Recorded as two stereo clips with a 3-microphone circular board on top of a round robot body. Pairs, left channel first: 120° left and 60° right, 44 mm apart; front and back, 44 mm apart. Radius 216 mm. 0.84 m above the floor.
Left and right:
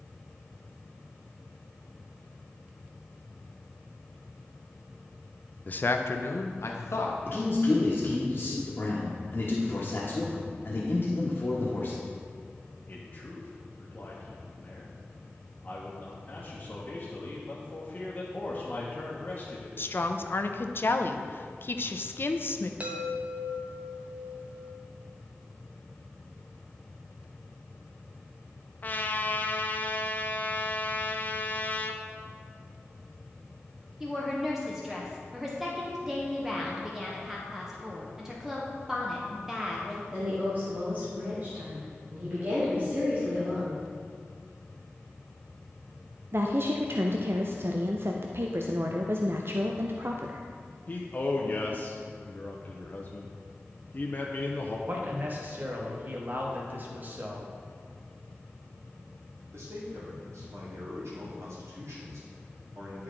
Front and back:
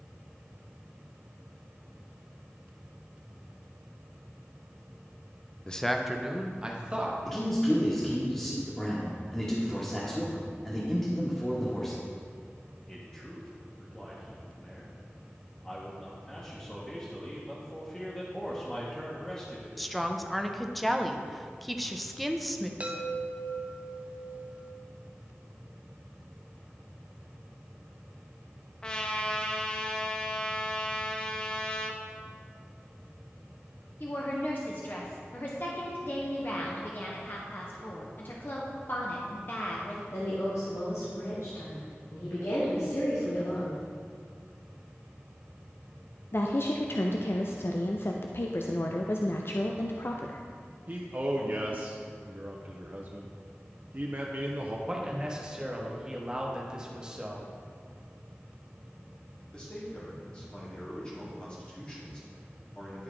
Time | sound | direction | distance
5.7 | a man speaking | 65° left | 0.5 m
7.2 | a man speaking | 75° left | 1.3 m
12.9 | a man speaking | 70° left | 1.3 m
19.8 | a woman speaking | 85° left | 0.7 m
22.8 | a chime | 120° right | 0.8 m
28.8 | a trumpet | 70° left | 0.6 m
34.0 | a woman speaking | 20° left | 1.2 m
40.1 | a woman speaking | 5° right | 1.8 m
46.3 | a woman speaking | 30° right | 0.6 m
50.9 | a man speaking | 145° left | 1.0 m
54.9 | a man speaking | 110° right | 1.3 m
59.5 | a man speaking | 70° right | 2.5 m